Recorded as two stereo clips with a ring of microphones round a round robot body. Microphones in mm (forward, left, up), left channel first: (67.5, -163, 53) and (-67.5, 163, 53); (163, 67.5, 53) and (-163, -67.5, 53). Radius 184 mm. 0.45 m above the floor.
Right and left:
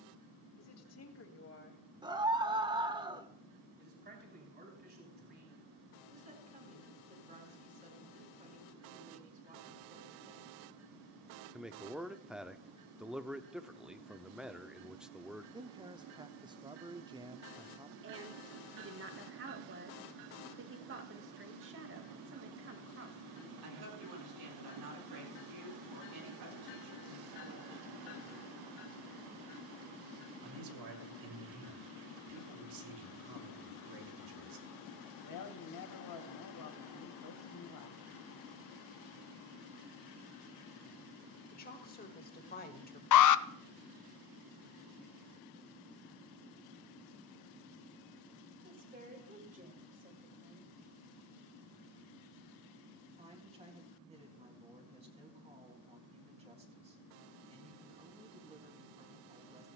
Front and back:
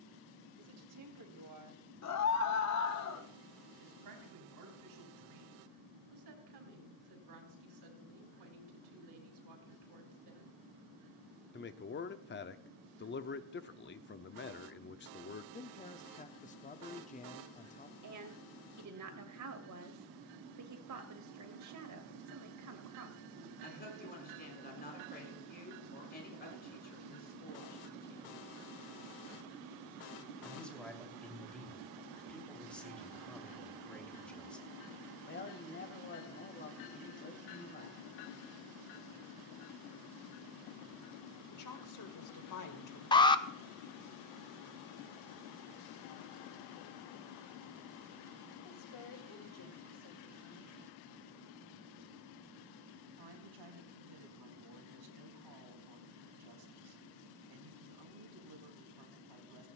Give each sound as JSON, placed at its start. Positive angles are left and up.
{"t": 0.6, "sound": "a woman speaking", "azimuth_deg": -110, "distance_m": 2.5}
{"t": 2.0, "sound": "a scream", "azimuth_deg": 40, "distance_m": 1.5}
{"t": 3.8, "sound": "a man speaking", "azimuth_deg": 175, "distance_m": 4.0}
{"t": 6.1, "sound": "a woman speaking", "azimuth_deg": 180, "distance_m": 6.0}
{"t": 11.5, "sound": "a man speaking", "azimuth_deg": 25, "distance_m": 0.8}
{"t": 15.5, "sound": "a man speaking", "azimuth_deg": 55, "distance_m": 0.7}
{"t": 18.0, "sound": "a woman speaking", "azimuth_deg": 165, "distance_m": 2.5}
{"t": 23.6, "sound": "a woman speaking", "azimuth_deg": 85, "distance_m": 5.5}
{"t": 30.4, "sound": "a man speaking", "azimuth_deg": 110, "distance_m": 3.0}
{"t": 35.2, "sound": "a man speaking", "azimuth_deg": -40, "distance_m": 2.0}
{"t": 41.5, "sound": "a woman speaking", "azimuth_deg": -5, "distance_m": 2.0}
{"t": 43.1, "sound": "an alarm", "azimuth_deg": -50, "distance_m": 0.7}
{"t": 48.6, "sound": "a woman speaking", "azimuth_deg": 45, "distance_m": 3.5}
{"t": 53.2, "sound": "a woman speaking", "azimuth_deg": -175, "distance_m": 3.5}